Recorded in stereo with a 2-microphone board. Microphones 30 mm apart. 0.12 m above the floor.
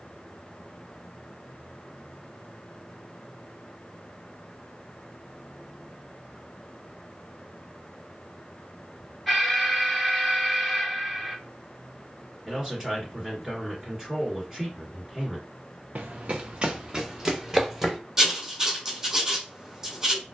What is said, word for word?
It also tried to prevent government control of treatment and payment.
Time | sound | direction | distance
9.3 | an alarm | centre (ahead or behind) | 1.2 m
12.5 | a man speaking | 20° right (ahead or behind) | 1.9 m
15.9 | running footsteps | 70° right (ahead or behind) | 0.5 m
18.2 | writing | 25° right (ahead or behind) | 1.1 m